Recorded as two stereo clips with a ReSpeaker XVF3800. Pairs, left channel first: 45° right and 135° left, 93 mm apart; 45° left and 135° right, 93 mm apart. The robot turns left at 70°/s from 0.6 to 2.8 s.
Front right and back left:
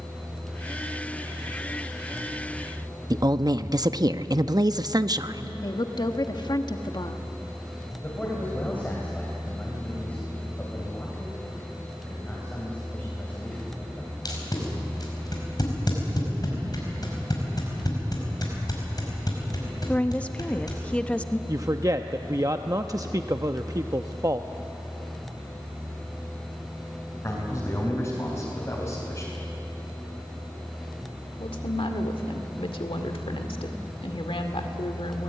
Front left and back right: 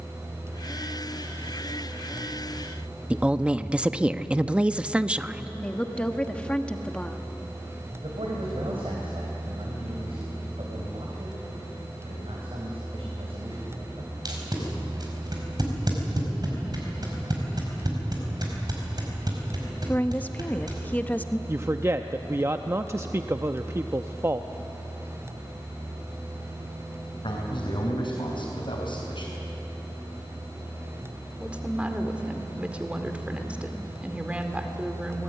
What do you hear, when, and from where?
3.1 s a woman speaking: 150° left, 0.7 m
5.6 s a woman speaking: 30° right, 1.3 m
8.0 s a man speaking: 120° right, 3.5 m
14.2 s tape being pulled: 90° right, 4.5 m
19.9 s a woman speaking: 5° left, 0.9 m
21.5 s a woman speaking: 175° left, 0.6 m
27.2 s a man speaking: 20° left, 4 m
31.4 s a woman speaking: 60° right, 2 m